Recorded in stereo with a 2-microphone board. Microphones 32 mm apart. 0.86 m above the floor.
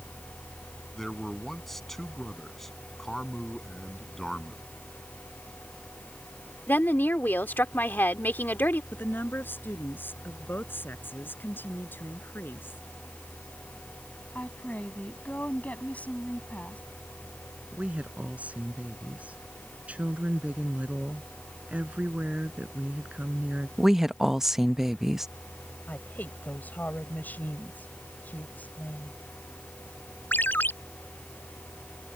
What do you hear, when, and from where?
0.9 s a man speaking: 5° left (ahead or behind)
6.7 s a woman speaking: 80° left
8.9 s a woman speaking: 85° left
14.3 s a woman speaking: 50° left (ahead or behind)
17.7 s a woman speaking: 45° right (ahead or behind)
23.8 s a woman speaking: 10° right (ahead or behind)
25.9 s a woman speaking: 60° left (ahead or behind)
30.3 s a ringtone: 85° left